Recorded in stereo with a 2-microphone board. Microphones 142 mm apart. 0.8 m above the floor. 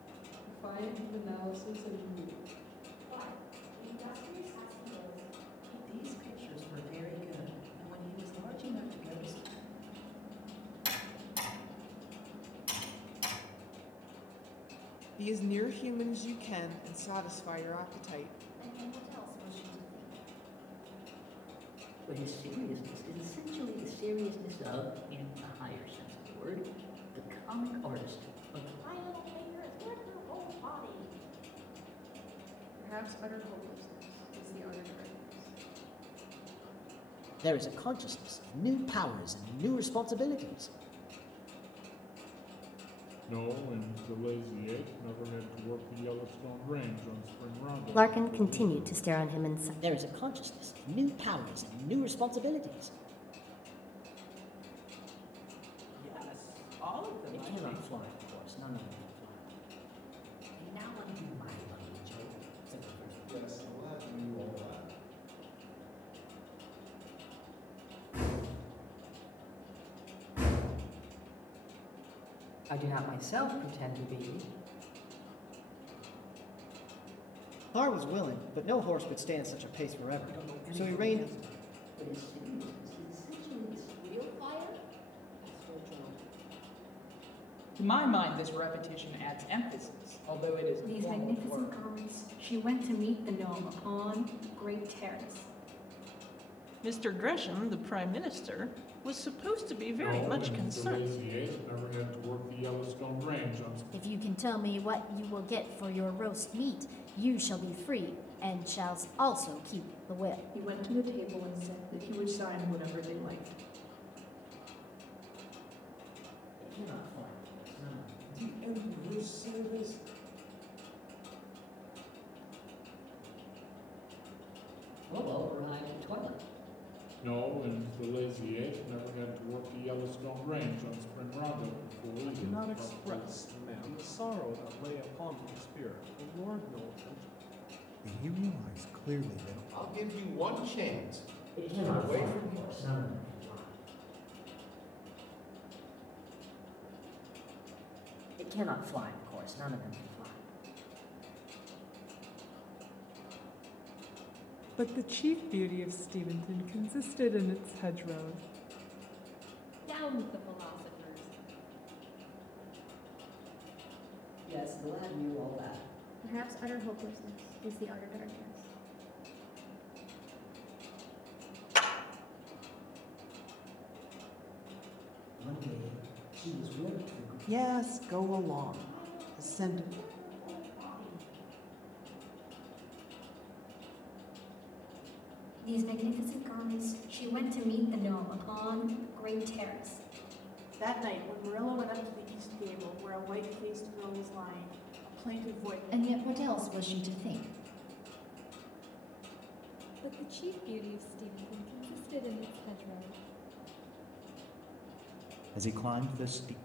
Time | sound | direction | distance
0.5 | a woman speaking | 35° left (ahead or behind) | 4.5 m
3.1 | a woman speaking | 50° right (ahead or behind) | 6 m
5.9 | a woman speaking | centre (ahead or behind) | 4 m
9.4 | typing on a keyboard | 40° right (ahead or behind) | 3.5 m
15.2 | a woman speaking | 55° left (ahead or behind) | 0.6 m
18.6 | a woman speaking | 20° left (ahead or behind) | 3 m
22.1 | a man speaking | 15° right (ahead or behind) | 2.5 m
28.8 | a woman speaking | 20° left (ahead or behind) | 3.5 m
32.8 | a woman speaking | 15° right (ahead or behind) | 1.6 m
37.4 | a man speaking | 30° left (ahead or behind) | 0.6 m
43.3 | a man speaking | 45° left (ahead or behind) | 0.7 m
47.9 | a woman speaking | 15° left (ahead or behind) | 0.5 m
49.8 | a man speaking | 50° right (ahead or behind) | 0.6 m
56.0 | a woman speaking | 15° right (ahead or behind) | 1.9 m
57.3 | a man speaking | 45° left (ahead or behind) | 1.1 m
60.6 | a man speaking | 30° left (ahead or behind) | 3.5 m
63.2 | a man speaking | 40° right (ahead or behind) | 5 m
68.1 | knocking | 15° right (ahead or behind) | 6 m
72.7 | a man speaking | 70° left (ahead or behind) | 1.7 m
77.7 | a man speaking | 60° left (ahead or behind) | 0.7 m
80.3 | a man speaking | 20° left (ahead or behind) | 1.4 m
82.0 | a man speaking | 25° right (ahead or behind) | 5.5 m
84.0 | a woman speaking | 50° right (ahead or behind) | 2.5 m
87.8 | a woman speaking | 50° left (ahead or behind) | 1.2 m
90.8 | a woman speaking | 10° right (ahead or behind) | 2 m
96.8 | a woman speaking | centre (ahead or behind) | 0.7 m
100.0 | a man speaking | 50° left (ahead or behind) | 2 m
103.9 | a woman speaking | 20° left (ahead or behind) | 0.7 m
110.5 | a woman speaking | 30° right (ahead or behind) | 2 m
116.6 | a man speaking | centre (ahead or behind) | 3 m
118.2 | a woman speaking | 65° right (ahead or behind) | 3.5 m
125.1 | a man speaking | 60° right (ahead or behind) | 6 m
127.2 | a man speaking | 60° left (ahead or behind) | 2.5 m
132.2 | a man speaking | 20° left (ahead or behind) | 0.7 m
138.0 | a man speaking | 20° right (ahead or behind) | 0.5 m
139.7 | a man speaking | 55° left (ahead or behind) | 2.5 m
141.6 | a man speaking | 25° right (ahead or behind) | 3.5 m
148.4 | a man speaking | 20° right (ahead or behind) | 1.5 m
154.8 | a woman speaking | 15° left (ahead or behind) | 0.5 m
159.9 | a woman speaking | 40° left (ahead or behind) | 1.2 m
164.5 | a man speaking | 15° right (ahead or behind) | 5 m
166.2 | a woman speaking | 15° right (ahead or behind) | 0.9 m
171.8 | a clap | 65° left (ahead or behind) | 1.3 m
175.4 | a woman speaking | 30° right (ahead or behind) | 3.5 m
177.5 | a woman speaking | 25° right (ahead or behind) | 0.8 m
178.8 | a woman speaking | 70° right (ahead or behind) | 4 m
185.6 | a woman speaking | 55° left (ahead or behind) | 3 m
190.8 | a woman speaking | 25° right (ahead or behind) | 2.0 m
195.9 | a woman speaking | 70° right (ahead or behind) | 1.5 m
200.0 | a woman speaking | 45° left (ahead or behind) | 0.8 m
205.6 | a man speaking | 50° right (ahead or behind) | 0.7 m